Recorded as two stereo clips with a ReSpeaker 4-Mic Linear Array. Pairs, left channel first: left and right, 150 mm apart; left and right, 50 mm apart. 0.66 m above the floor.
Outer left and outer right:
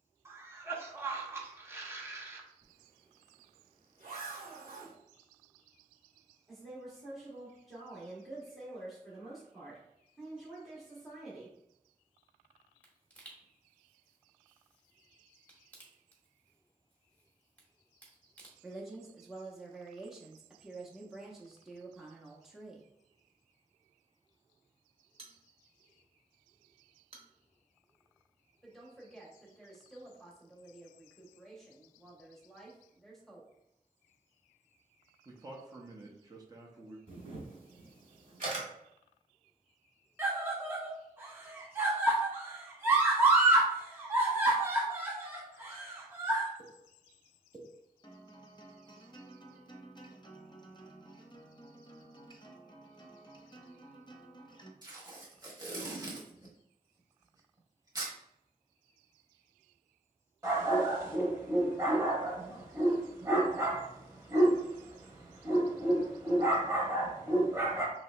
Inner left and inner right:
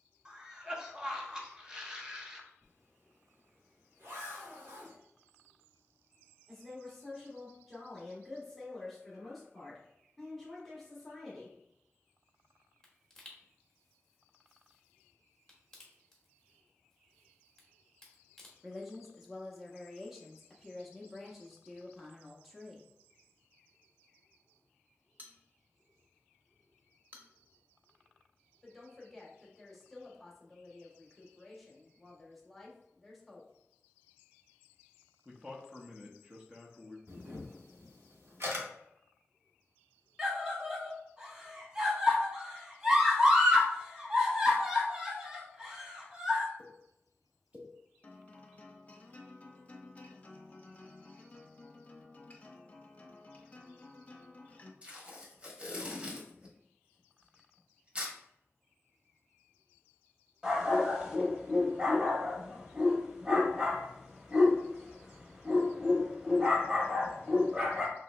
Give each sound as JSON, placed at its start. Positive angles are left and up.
{"t": 0.2, "sound": "a cough", "side_deg": -15, "distance_m": 0.8}
{"t": 2.6, "sound": "a zipper", "side_deg": -70, "distance_m": 1.7}
{"t": 6.5, "sound": "a woman speaking", "side_deg": 0, "distance_m": 1.1}
{"t": 12.8, "sound": "a pop", "side_deg": 10, "distance_m": 1.0}
{"t": 18.6, "sound": "a woman speaking", "side_deg": -5, "distance_m": 0.5}
{"t": 25.2, "sound": "a bell", "side_deg": -40, "distance_m": 0.8}
{"t": 28.6, "sound": "a woman speaking", "side_deg": 0, "distance_m": 1.0}
{"t": 35.2, "sound": "a man speaking", "side_deg": -25, "distance_m": 0.7}
{"t": 37.1, "sound": "a camera shutter", "side_deg": -65, "distance_m": 1.4}
{"t": 40.2, "sound": "a scream", "side_deg": -15, "distance_m": 0.7}
{"t": 46.6, "sound": "a pop", "side_deg": -25, "distance_m": 1.2}
{"t": 48.0, "sound": "a guitar", "side_deg": 30, "distance_m": 0.5}
{"t": 54.8, "sound": "tape being pulled", "side_deg": -25, "distance_m": 1.1}
{"t": 60.4, "sound": "a dog barking", "side_deg": -20, "distance_m": 1.0}